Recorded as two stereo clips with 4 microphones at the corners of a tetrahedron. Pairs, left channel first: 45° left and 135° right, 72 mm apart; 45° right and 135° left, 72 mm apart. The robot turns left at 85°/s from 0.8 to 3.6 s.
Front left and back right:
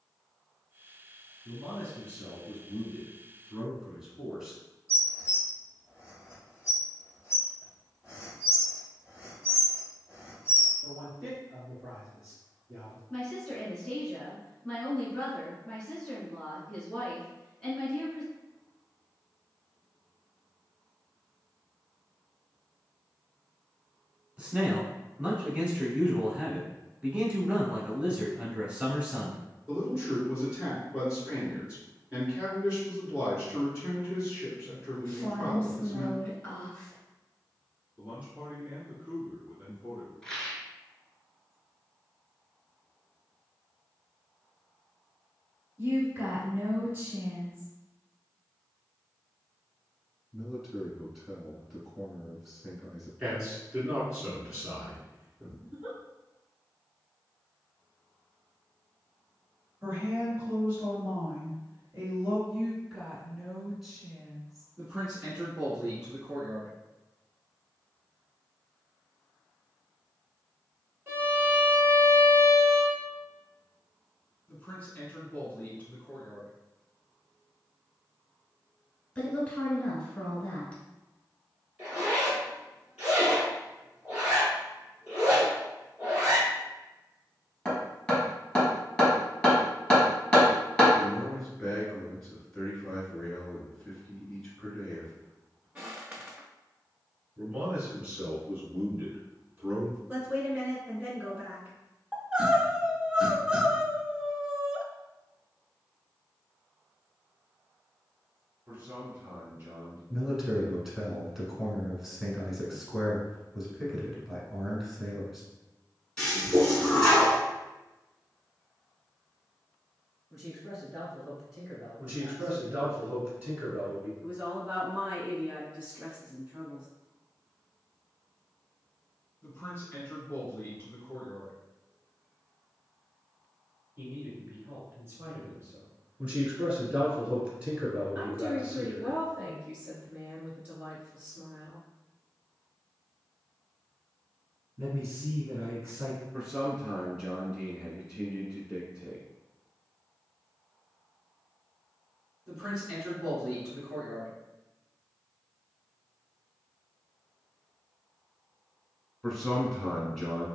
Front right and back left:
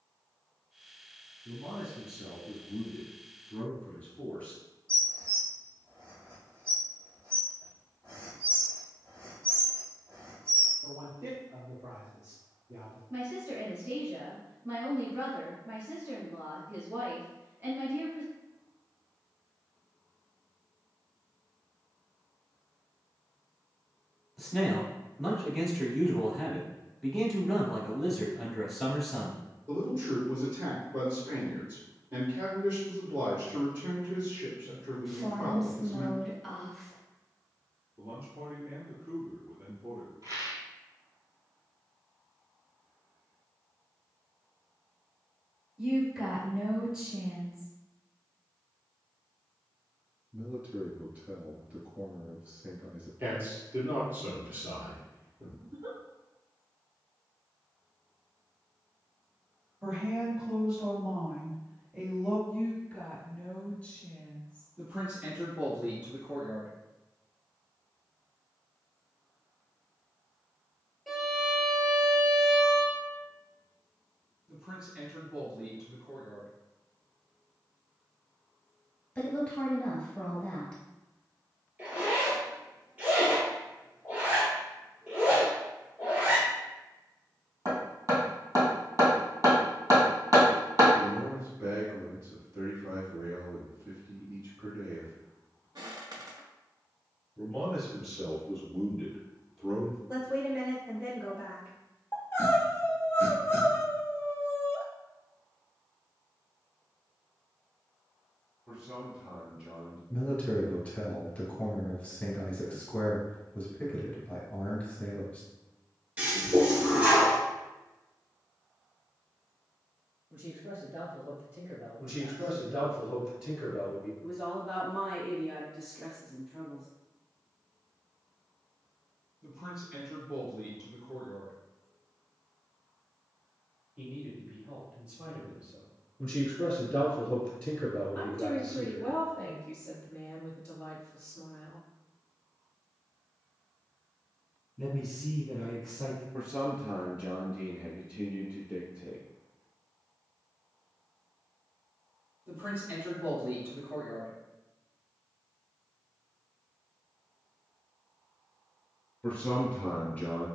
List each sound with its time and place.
1.4 s a man speaking: 115° left, 1.2 m; by 4.6 s 70° right, 1.2 m
4.9 s dishes clattering: 150° left, 2.0 m
10.8 s a man speaking: 145° left, 1.6 m
13.1 s a woman speaking: 115° left, 1.3 m
24.4 s a man speaking: 135° right, 1.2 m
29.7 s a man speaking: 160° left, 2.0 m
35.0 s a woman speaking: 45° left, 1.1 m
38.0 s a man speaking: 170° left, 1.4 m
40.2 s a rattle: 120° left, 0.8 m
45.8 s a woman speaking: 155° right, 1.4 m
50.3 s a man speaking: 140° left, 1.5 m
53.2 s a man speaking: 150° left, 1.9 m
55.6 s a giggle: 150° left, 1.4 m
59.8 s a woman speaking: 155° right, 1.6 m
62.5 s a woman speaking: 50° right, 1.1 m
64.8 s a man speaking: 165° left, 1.2 m
71.1 s a violin: 135° right, 0.9 m
74.5 s a man speaking: 70° left, 1.1 m
79.2 s a woman speaking: 5° left, 1.1 m
81.8 s a zipper: 170° left, 1.8 m
87.7 s hammering: 120° left, 1.7 m
91.0 s a man speaking: 130° left, 1.9 m
95.8 s footsteps: 160° left, 0.8 m
97.4 s a man speaking: 140° right, 1.8 m
100.1 s a woman speaking: straight behind, 1.8 m
102.1 s crying: 70° right, 0.5 m
108.7 s a man speaking: 160° right, 1.7 m
110.1 s a man speaking: 55° right, 1.1 m
116.2 s a toilet flushing: 115° left, 1.3 m
120.3 s a man speaking: 140° left, 1.8 m
122.0 s a man speaking: 160° right, 1.9 m
124.2 s a woman speaking: 135° right, 1.2 m
129.4 s a man speaking: 60° left, 1.2 m
134.0 s a man speaking: 165° right, 1.4 m
136.2 s a man speaking: 100° right, 1.4 m
138.2 s a woman speaking: 105° right, 1.2 m
144.8 s a man speaking: 130° right, 1.8 m
146.3 s a man speaking: 170° left, 1.5 m
152.5 s a man speaking: 145° left, 1.8 m
159.2 s a man speaking: 35° right, 1.2 m